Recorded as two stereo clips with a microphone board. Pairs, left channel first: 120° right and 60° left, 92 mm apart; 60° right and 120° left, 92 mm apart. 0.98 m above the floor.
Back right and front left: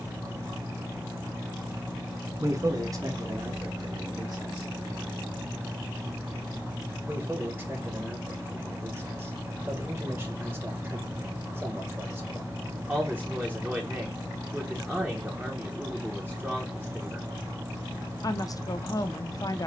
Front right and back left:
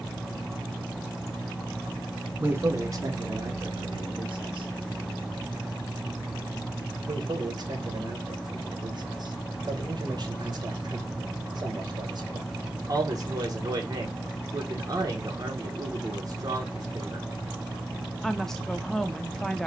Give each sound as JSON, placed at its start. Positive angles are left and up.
{"t": 2.4, "sound": "a man speaking", "azimuth_deg": 70, "distance_m": 0.8}
{"t": 7.0, "sound": "a man speaking", "azimuth_deg": 120, "distance_m": 1.2}
{"t": 12.9, "sound": "a man speaking", "azimuth_deg": 125, "distance_m": 0.9}
{"t": 18.2, "sound": "a woman speaking", "azimuth_deg": -145, "distance_m": 0.5}